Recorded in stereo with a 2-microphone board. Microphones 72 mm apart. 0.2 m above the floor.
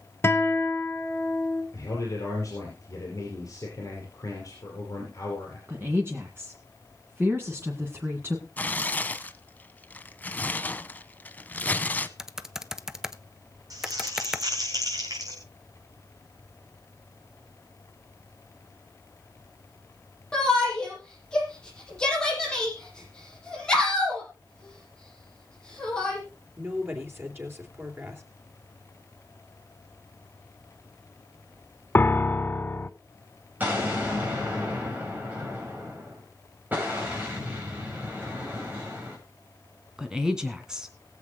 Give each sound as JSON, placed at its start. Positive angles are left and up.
{"t": 0.2, "sound": "a guitar", "side_deg": 35, "distance_m": 2.0}
{"t": 1.7, "sound": "a man speaking", "side_deg": 50, "distance_m": 4.5}
{"t": 5.7, "sound": "a woman speaking", "side_deg": -35, "distance_m": 2.0}
{"t": 8.6, "sound": "tearing paper", "side_deg": 25, "distance_m": 0.7}
{"t": 12.2, "sound": "typing on a keyboard", "side_deg": -5, "distance_m": 0.6}
{"t": 13.7, "sound": "crumpling", "side_deg": -55, "distance_m": 4.5}
{"t": 20.3, "sound": "a shout", "side_deg": 10, "distance_m": 6.5}
{"t": 26.6, "sound": "a woman speaking", "side_deg": -35, "distance_m": 3.0}
{"t": 31.9, "sound": "a piano", "side_deg": 30, "distance_m": 0.5}
{"t": 33.6, "sound": "an explosion", "side_deg": -25, "distance_m": 6.5}
{"t": 40.0, "sound": "a woman speaking", "side_deg": -10, "distance_m": 1.8}